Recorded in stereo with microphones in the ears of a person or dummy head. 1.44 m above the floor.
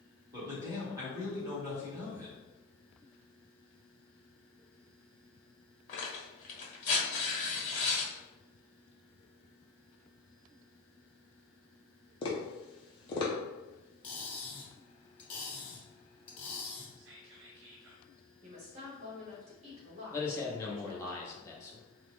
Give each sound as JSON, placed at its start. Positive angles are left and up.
{"t": 0.3, "sound": "a man speaking", "side_deg": -20, "distance_m": 1.3}
{"t": 5.9, "sound": "tearing paper", "side_deg": 45, "distance_m": 1.2}
{"t": 12.2, "sound": "tapping", "side_deg": 25, "distance_m": 0.6}
{"t": 14.0, "sound": "cutlery clinking", "side_deg": 40, "distance_m": 1.1}
{"t": 17.0, "sound": "whispering", "side_deg": -70, "distance_m": 0.8}
{"t": 18.4, "sound": "a woman speaking", "side_deg": -45, "distance_m": 1.2}
{"t": 20.1, "sound": "a man speaking", "side_deg": 20, "distance_m": 0.6}